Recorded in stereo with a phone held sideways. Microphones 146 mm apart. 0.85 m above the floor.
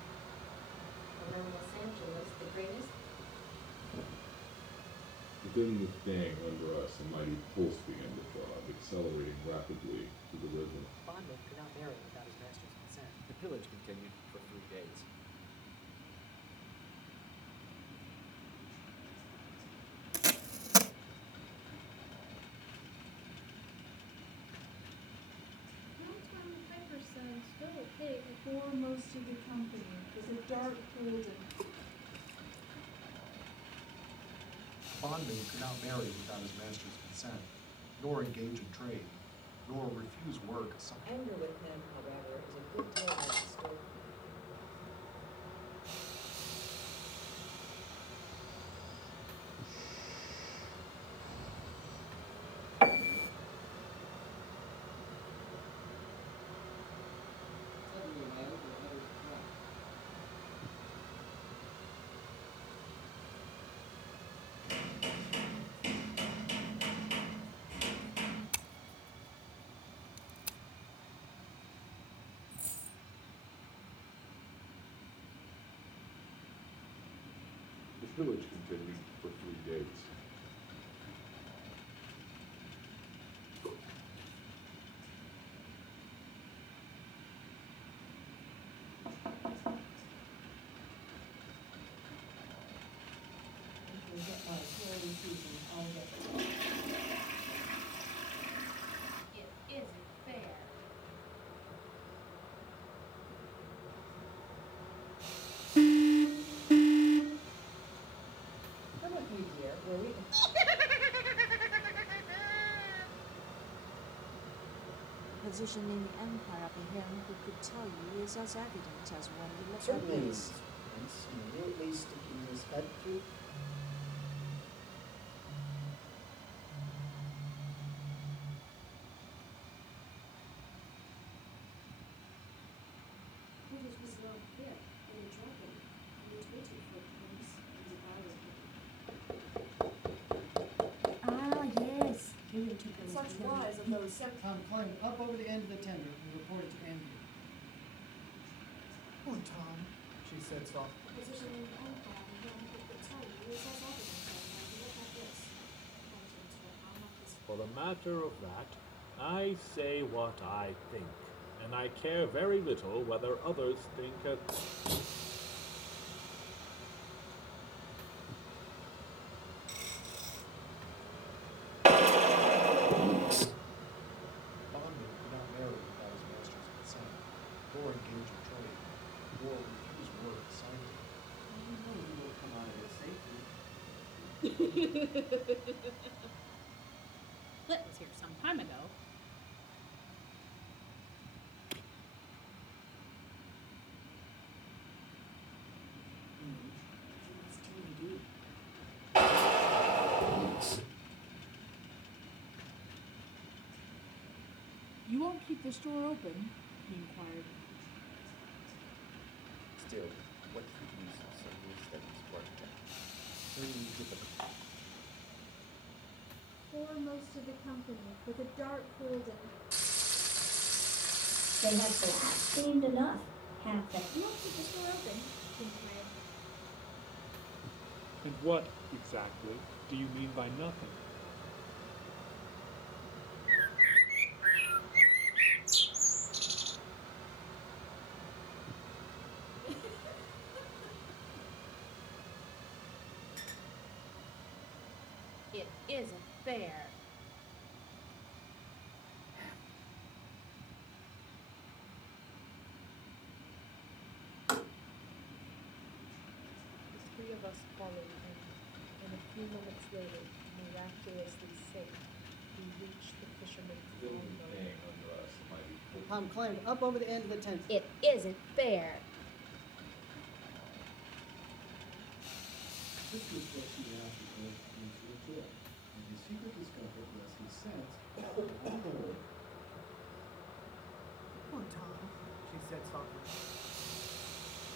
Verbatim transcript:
Around Los Angeles, the greatest? Within the thing under us, a mighty pulse began to throb, accelerating rapidly to the rhythm. Bondman could not marry without his master's consent. The pillage continued for three days. The foremost of the company is a dark golden. Bondman could not marry without his master's consent, nor engage in trade, nor refuse work assigned. Anger with him, however, is a good deal like a story. The pillage continued for three days. If we get my holy season, I'll get it. It isn't fair. Where we position in the empire of him who could tell you is as evident as when you look at this. Prince, immediately sticking his head through. It was not there in a dragon, and it waited for a prince and devoured him. Such wise of those sent. Come climb up over the end of the tender and report it to Andy. Poor Tom, she said softly. The position in the empire of him who could tell you is as evident as when you look at this. For the matter of that, I say what I think, and I care very little whether others think of. Split was here some time ago. It's D V D. You won't keep the store open? He inquired. Still, what use of your studies work then? Foremost of the company, with a dark golden. They have blasphemed enough, have they? You won't keep the store open, he inquired. And what, exactly, do you mean by nothing? It isn't fair. The three of us followed him, and a few moments later, miraculously safe, we reached the fisherman's longboat. Tom climbed up over the end of the tent. It isn't fair. This was what she asked to go into the door, and his secret discovered was he sensed on board. Poor Tom, she said softly.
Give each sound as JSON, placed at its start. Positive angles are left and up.
{"t": 1.2, "sound": "a woman speaking", "side_deg": -65, "distance_m": 7.0}
{"t": 3.0, "sound": "breathing", "side_deg": 5, "distance_m": 5.0}
{"t": 5.4, "sound": "a man speaking", "side_deg": -65, "distance_m": 2.0}
{"t": 11.0, "sound": "a man speaking", "side_deg": -10, "distance_m": 1.8}
{"t": 13.3, "sound": "a man speaking", "side_deg": -15, "distance_m": 1.1}
{"t": 20.1, "sound": "tape being pulled", "side_deg": -25, "distance_m": 0.8}
{"t": 26.0, "sound": "a woman speaking", "side_deg": -75, "distance_m": 3.5}
{"t": 28.4, "sound": "a woman speaking", "side_deg": -55, "distance_m": 2.5}
{"t": 31.5, "sound": "a splash", "side_deg": -65, "distance_m": 1.4}
{"t": 34.9, "sound": "a man speaking", "side_deg": -5, "distance_m": 2.5}
{"t": 41.0, "sound": "a woman speaking", "side_deg": -75, "distance_m": 3.0}
{"t": 42.8, "sound": "crumpling", "side_deg": 30, "distance_m": 0.5}
{"t": 48.2, "sound": "snoring", "side_deg": -70, "distance_m": 5.5}
{"t": 52.8, "sound": "a piano", "side_deg": -45, "distance_m": 1.1}
{"t": 57.9, "sound": "a man speaking", "side_deg": -45, "distance_m": 7.0}
{"t": 64.6, "sound": "hammering", "side_deg": -60, "distance_m": 4.0}
{"t": 68.5, "sound": "scissors", "side_deg": -10, "distance_m": 0.5}
{"t": 72.5, "sound": "a dropped coin", "side_deg": -65, "distance_m": 3.5}
{"t": 78.0, "sound": "a man speaking", "side_deg": -15, "distance_m": 1.5}
{"t": 83.5, "sound": "a splash", "side_deg": -45, "distance_m": 7.0}
{"t": 89.0, "sound": "knocking", "side_deg": -65, "distance_m": 1.6}
{"t": 93.9, "sound": "a woman speaking", "side_deg": -60, "distance_m": 4.0}
{"t": 96.1, "sound": "a toilet flushing", "side_deg": -55, "distance_m": 2.5}
{"t": 99.3, "sound": "a woman speaking", "side_deg": -85, "distance_m": 5.0}
{"t": 105.8, "sound": "an alarm", "side_deg": -65, "distance_m": 3.0}
{"t": 109.0, "sound": "a woman speaking", "side_deg": -45, "distance_m": 3.0}
{"t": 110.3, "sound": "laughter", "side_deg": -20, "distance_m": 0.5}
{"t": 115.3, "sound": "a woman speaking", "side_deg": -25, "distance_m": 0.7}
{"t": 119.8, "sound": "a man speaking", "side_deg": -70, "distance_m": 3.0}
{"t": 123.3, "sound": "a phone buzzing", "side_deg": -40, "distance_m": 6.5}
{"t": 128.6, "sound": "footsteps", "side_deg": -60, "distance_m": 8.0}
{"t": 133.7, "sound": "a woman speaking", "side_deg": -55, "distance_m": 7.5}
{"t": 139.1, "sound": "hammering", "side_deg": -30, "distance_m": 1.3}
{"t": 141.2, "sound": "a woman speaking", "side_deg": -5, "distance_m": 4.0}
{"t": 143.0, "sound": "a woman speaking", "side_deg": -45, "distance_m": 7.0}
{"t": 144.4, "sound": "a man speaking", "side_deg": -85, "distance_m": 4.0}
{"t": 149.2, "sound": "a man speaking", "side_deg": -40, "distance_m": 3.5}
{"t": 151.0, "sound": "a woman speaking", "side_deg": -40, "distance_m": 6.5}
{"t": 157.5, "sound": "a man speaking", "side_deg": 40, "distance_m": 0.5}
{"t": 164.5, "sound": "writing", "side_deg": -40, "distance_m": 2.0}
{"t": 169.7, "sound": "a dropped coin", "side_deg": -65, "distance_m": 4.0}
{"t": 171.8, "sound": "a drill", "side_deg": -50, "distance_m": 0.9}
{"t": 174.6, "sound": "a man speaking", "side_deg": -65, "distance_m": 2.5}
{"t": 181.5, "sound": "a man speaking", "side_deg": -70, "distance_m": 2.5}
{"t": 184.4, "sound": "laughter", "side_deg": -45, "distance_m": 1.3}
{"t": 187.7, "sound": "a woman speaking", "side_deg": -50, "distance_m": 1.3}
{"t": 191.7, "sound": "a clap", "side_deg": -60, "distance_m": 1.6}
{"t": 196.4, "sound": "a woman speaking", "side_deg": -55, "distance_m": 9.0}
{"t": 199.2, "sound": "a drill", "side_deg": -60, "distance_m": 6.5}
{"t": 205.1, "sound": "a woman speaking", "side_deg": -50, "distance_m": 1.3}
{"t": 209.8, "sound": "a man speaking", "side_deg": -60, "distance_m": 1.3}
{"t": 214.4, "sound": "dishes clattering", "side_deg": -30, "distance_m": 1.4}
{"t": 216.7, "sound": "a woman speaking", "side_deg": 5, "distance_m": 3.0}
{"t": 219.7, "sound": "frying", "side_deg": -15, "distance_m": 4.0}
{"t": 221.6, "sound": "a woman speaking", "side_deg": -45, "distance_m": 4.0}
{"t": 224.1, "sound": "a woman speaking", "side_deg": -75, "distance_m": 2.5}
{"t": 228.2, "sound": "a man speaking", "side_deg": -40, "distance_m": 0.8}
{"t": 233.5, "sound": "a bird", "side_deg": -45, "distance_m": 0.7}
{"t": 239.6, "sound": "a giggle", "side_deg": -45, "distance_m": 2.5}
{"t": 243.4, "sound": "a clink", "side_deg": -65, "distance_m": 1.5}
{"t": 245.5, "sound": "a woman speaking", "side_deg": -10, "distance_m": 1.1}
{"t": 249.3, "sound": "whispering", "side_deg": -30, "distance_m": 1.3}
{"t": 254.5, "sound": "tapping", "side_deg": -35, "distance_m": 2.5}
{"t": 256.9, "sound": "a woman speaking", "side_deg": -60, "distance_m": 1.4}
{"t": 263.9, "sound": "a man speaking", "side_deg": -45, "distance_m": 5.5}
{"t": 266.1, "sound": "a man speaking", "side_deg": -40, "distance_m": 1.7}
{"t": 267.7, "sound": "a woman speaking", "side_deg": 35, "distance_m": 0.6}
{"t": 273.1, "sound": "a man speaking", "side_deg": -80, "distance_m": 5.5}
{"t": 278.2, "sound": "a cough", "side_deg": -75, "distance_m": 2.5}
{"t": 281.5, "sound": "a man speaking", "side_deg": 10, "distance_m": 1.7}